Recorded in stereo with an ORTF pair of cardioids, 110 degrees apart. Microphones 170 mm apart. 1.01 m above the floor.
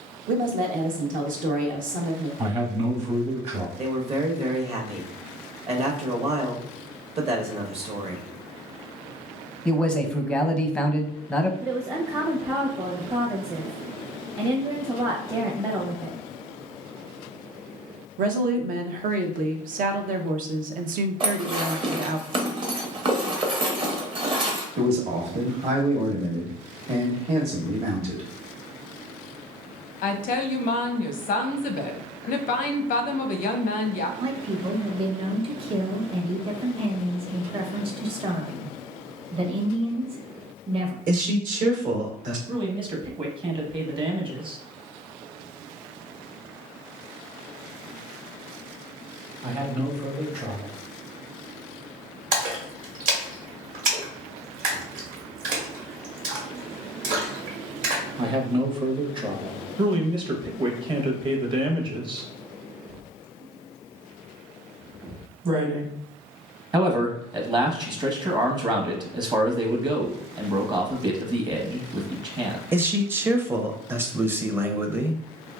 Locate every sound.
0.3 s a woman speaking: 60° right, 0.8 m
2.4 s a man speaking: 45° right, 1.3 m
3.8 s a man speaking: 45° right, 1.0 m
9.7 s a man speaking: 5° left, 0.6 m
11.6 s a woman speaking: 20° right, 0.7 m
18.2 s a woman speaking: 65° right, 0.6 m
21.2 s dishes clattering: 35° right, 0.8 m
24.8 s a man speaking: 45° right, 1.0 m
30.0 s a woman speaking: 65° left, 0.6 m
34.2 s a woman speaking: 35° right, 0.9 m
41.1 s a man speaking: 60° right, 1.1 m
42.5 s a man speaking: 35° right, 1.0 m
49.4 s a man speaking: 45° right, 1.1 m
52.3 s a splash: 60° right, 1.2 m
58.2 s a man speaking: 35° right, 0.8 m
59.8 s a man speaking: 35° right, 0.9 m
62.9 s writing: 35° right, 1.2 m
66.7 s a man speaking: 30° right, 0.9 m
72.7 s a man speaking: 15° right, 0.6 m